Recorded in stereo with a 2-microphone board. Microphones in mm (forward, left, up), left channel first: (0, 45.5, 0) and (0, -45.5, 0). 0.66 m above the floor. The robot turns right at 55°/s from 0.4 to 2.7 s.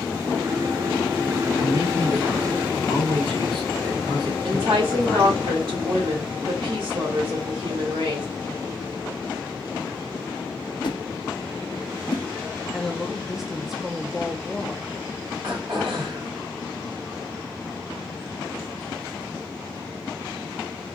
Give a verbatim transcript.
Enticing doctrine to women, the peace lovers of the human race. And a long distance from a ball walk.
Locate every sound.
1.5 s a man speaking: 160° right, 3.5 m; by 5.4 s 95° right, 3.5 m
4.4 s a woman speaking: 75° right (ahead or behind), 2 m
10.8 s a whoosh: 60° left (ahead or behind), 0.7 m
12.7 s a woman speaking: 5° right (ahead or behind), 0.7 m
15.4 s throat clearing: 75° right (ahead or behind), 3 m